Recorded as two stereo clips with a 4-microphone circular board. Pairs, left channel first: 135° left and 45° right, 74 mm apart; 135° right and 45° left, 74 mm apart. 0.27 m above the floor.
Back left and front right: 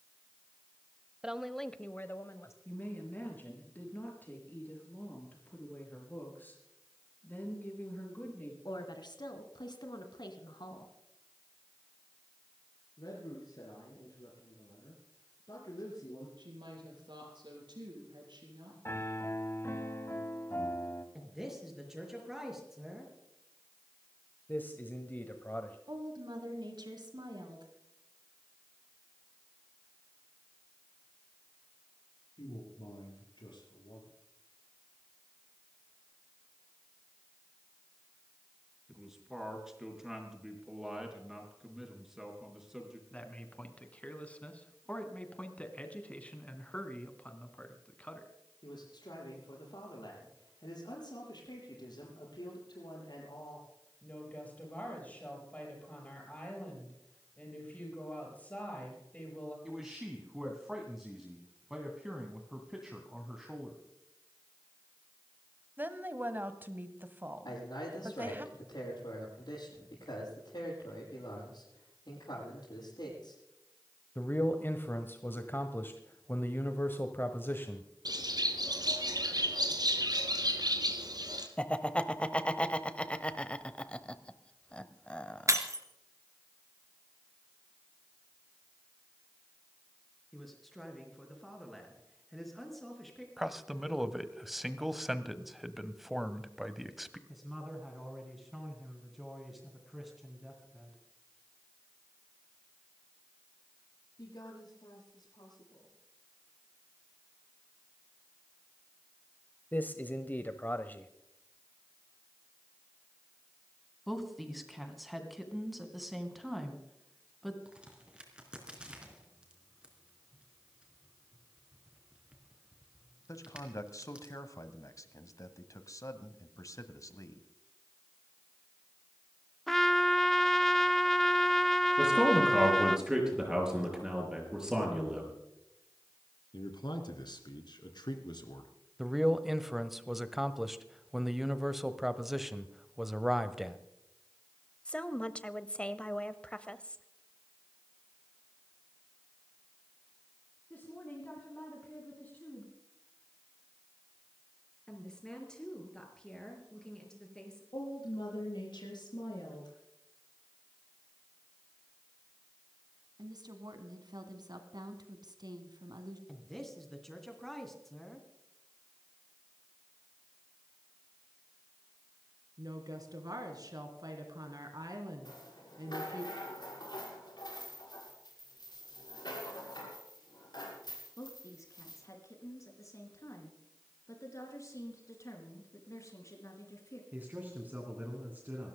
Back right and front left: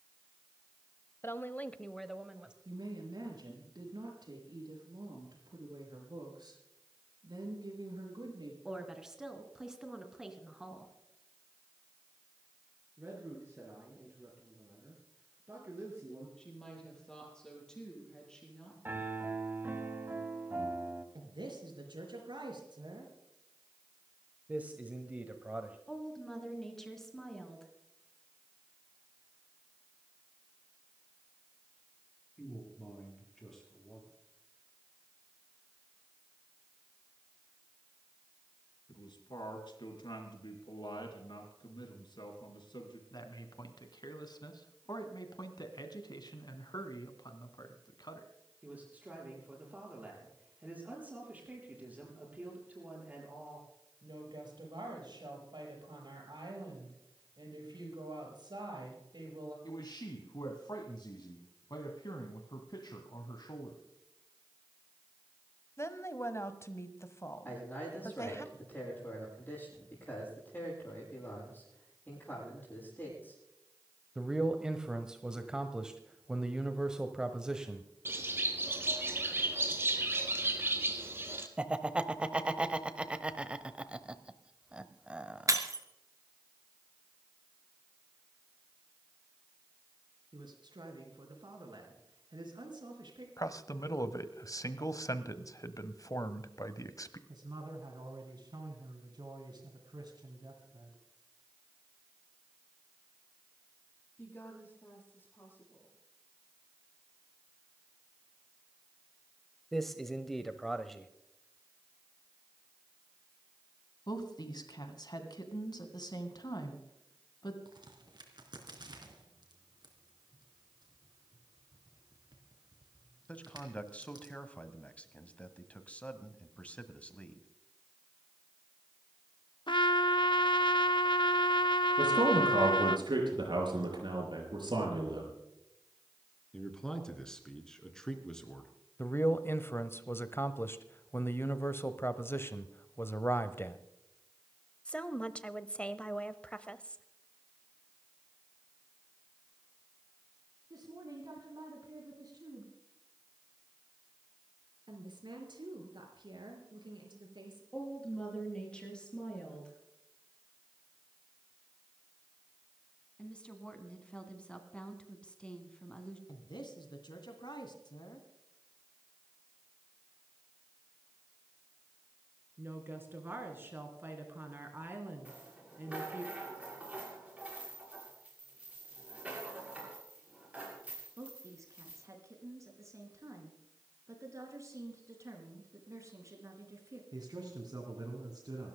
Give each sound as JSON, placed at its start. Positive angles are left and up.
{"t": 1.2, "sound": "a woman speaking", "azimuth_deg": -115, "distance_m": 1.0}
{"t": 2.6, "sound": "a woman speaking", "azimuth_deg": 70, "distance_m": 5.5}
{"t": 8.7, "sound": "a woman speaking", "azimuth_deg": 125, "distance_m": 3.0}
{"t": 13.0, "sound": "a man speaking", "azimuth_deg": 110, "distance_m": 4.5}
{"t": 16.4, "sound": "a woman speaking", "azimuth_deg": -55, "distance_m": 6.5}
{"t": 18.9, "sound": "a piano", "azimuth_deg": 95, "distance_m": 1.7}
{"t": 21.1, "sound": "a man speaking", "azimuth_deg": 40, "distance_m": 5.0}
{"t": 24.5, "sound": "a man speaking", "azimuth_deg": 95, "distance_m": 1.4}
{"t": 25.9, "sound": "a woman speaking", "azimuth_deg": -50, "distance_m": 3.5}
{"t": 32.4, "sound": "a man speaking", "azimuth_deg": 140, "distance_m": 6.5}
{"t": 38.9, "sound": "a man speaking", "azimuth_deg": -130, "distance_m": 4.0}
{"t": 43.1, "sound": "a man speaking", "azimuth_deg": -155, "distance_m": 2.0}
{"t": 48.6, "sound": "a man speaking", "azimuth_deg": 115, "distance_m": 8.0}
{"t": 54.0, "sound": "a woman speaking", "azimuth_deg": 65, "distance_m": 7.5}
{"t": 59.6, "sound": "a man speaking", "azimuth_deg": -130, "distance_m": 2.0}
{"t": 65.8, "sound": "a woman speaking", "azimuth_deg": -100, "distance_m": 1.4}
{"t": 67.5, "sound": "a man speaking", "azimuth_deg": 160, "distance_m": 10.0}
{"t": 74.2, "sound": "a man speaking", "azimuth_deg": 115, "distance_m": 1.2}
{"t": 78.0, "sound": "a bird", "azimuth_deg": -15, "distance_m": 1.8}
{"t": 81.6, "sound": "laughter", "azimuth_deg": 90, "distance_m": 1.0}
{"t": 85.5, "sound": "breaking glass", "azimuth_deg": 0, "distance_m": 1.9}
{"t": 90.3, "sound": "a man speaking", "azimuth_deg": 45, "distance_m": 4.5}
{"t": 93.4, "sound": "a man speaking", "azimuth_deg": -135, "distance_m": 1.2}
{"t": 97.3, "sound": "a man speaking", "azimuth_deg": 45, "distance_m": 3.0}
{"t": 104.2, "sound": "a woman speaking", "azimuth_deg": 160, "distance_m": 9.0}
{"t": 109.7, "sound": "a man speaking", "azimuth_deg": 140, "distance_m": 0.9}
{"t": 114.1, "sound": "a woman speaking", "azimuth_deg": -135, "distance_m": 3.0}
{"t": 117.7, "sound": "a crack", "azimuth_deg": 30, "distance_m": 3.0}
{"t": 123.3, "sound": "a man speaking", "azimuth_deg": 155, "distance_m": 1.5}
{"t": 129.7, "sound": "a trumpet", "azimuth_deg": -140, "distance_m": 0.5}
{"t": 132.0, "sound": "a man speaking", "azimuth_deg": 35, "distance_m": 5.5}
{"t": 136.5, "sound": "a man speaking", "azimuth_deg": 145, "distance_m": 3.0}
{"t": 139.0, "sound": "a man speaking", "azimuth_deg": -130, "distance_m": 1.0}
{"t": 144.8, "sound": "a woman speaking", "azimuth_deg": 175, "distance_m": 0.9}
{"t": 150.7, "sound": "a woman speaking", "azimuth_deg": 70, "distance_m": 3.5}
{"t": 154.9, "sound": "a woman speaking", "azimuth_deg": 55, "distance_m": 4.5}
{"t": 157.7, "sound": "a woman speaking", "azimuth_deg": 145, "distance_m": 6.0}
{"t": 163.2, "sound": "a woman speaking", "azimuth_deg": -60, "distance_m": 2.0}
{"t": 166.3, "sound": "a man speaking", "azimuth_deg": -140, "distance_m": 2.5}
{"t": 172.6, "sound": "a woman speaking", "azimuth_deg": -15, "distance_m": 3.0}
{"t": 175.2, "sound": "a rattle", "azimuth_deg": 120, "distance_m": 7.5}
{"t": 181.2, "sound": "a woman speaking", "azimuth_deg": 90, "distance_m": 4.5}
{"t": 187.1, "sound": "a man speaking", "azimuth_deg": 20, "distance_m": 2.5}